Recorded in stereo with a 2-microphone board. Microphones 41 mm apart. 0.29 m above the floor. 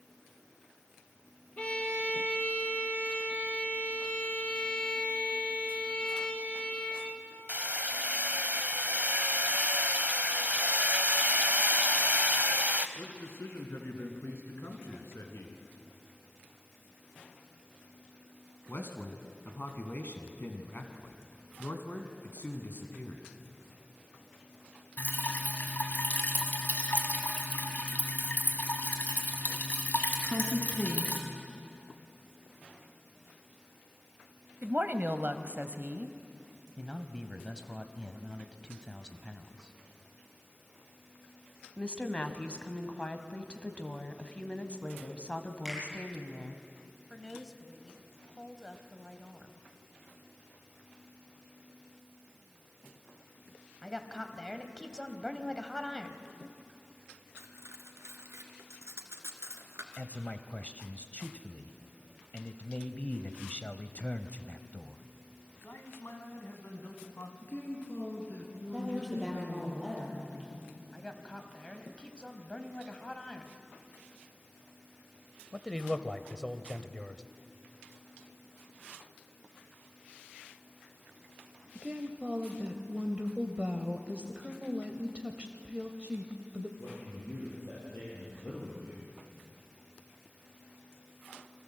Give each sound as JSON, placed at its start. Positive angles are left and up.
{"t": 1.6, "sound": "a violin", "side_deg": 30, "distance_m": 3.0}
{"t": 7.5, "sound": "hammering", "side_deg": -40, "distance_m": 1.0}
{"t": 13.0, "sound": "a man speaking", "side_deg": 65, "distance_m": 3.5}
{"t": 18.7, "sound": "a man speaking", "side_deg": 45, "distance_m": 2.5}
{"t": 25.0, "sound": "dripping", "side_deg": 40, "distance_m": 2.5}
{"t": 30.2, "sound": "a woman speaking", "side_deg": 20, "distance_m": 2.0}
{"t": 34.6, "sound": "a woman speaking", "side_deg": -40, "distance_m": 1.2}
{"t": 36.8, "sound": "a man speaking", "side_deg": -15, "distance_m": 1.3}
{"t": 41.8, "sound": "a woman speaking", "side_deg": 25, "distance_m": 1.8}
{"t": 45.6, "sound": "a finger snap", "side_deg": 5, "distance_m": 8.5}
{"t": 47.1, "sound": "a woman speaking", "side_deg": 0, "distance_m": 1.9}
{"t": 53.8, "sound": "a woman speaking", "side_deg": 15, "distance_m": 1.9}
{"t": 57.4, "sound": "cutlery clinking", "side_deg": -75, "distance_m": 2.0}
{"t": 60.0, "sound": "a man speaking", "side_deg": 35, "distance_m": 1.3}
{"t": 65.6, "sound": "a man speaking", "side_deg": 60, "distance_m": 3.0}
{"t": 67.4, "sound": "a woman speaking", "side_deg": 40, "distance_m": 4.0}
{"t": 68.7, "sound": "a woman speaking", "side_deg": 5, "distance_m": 7.5}
{"t": 70.9, "sound": "a woman speaking", "side_deg": 25, "distance_m": 2.0}
{"t": 75.5, "sound": "a man speaking", "side_deg": 15, "distance_m": 1.0}
{"t": 81.8, "sound": "a woman speaking", "side_deg": -30, "distance_m": 1.3}
{"t": 86.8, "sound": "a man speaking", "side_deg": 55, "distance_m": 7.5}